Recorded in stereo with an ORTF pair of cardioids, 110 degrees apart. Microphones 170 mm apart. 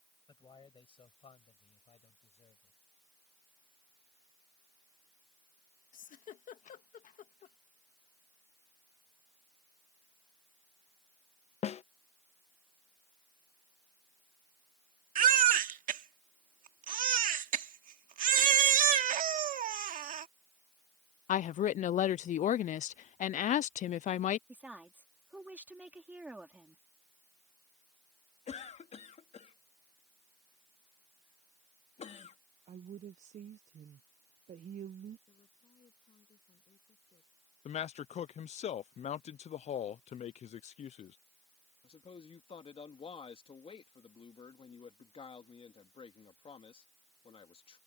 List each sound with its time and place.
0.3 s a man speaking: 25° left; by 2.8 s 40° left
5.9 s a giggle: 55° left
11.6 s a snare drum: 40° left
15.2 s a baby crying: 55° right
21.3 s a woman speaking: 45° left
24.5 s a woman speaking: 10° right
28.5 s a cough: 40° left
32.7 s a woman speaking: 45° right
35.3 s a woman speaking: 35° left
37.6 s a man speaking: 40° left
41.8 s a man speaking: 35° left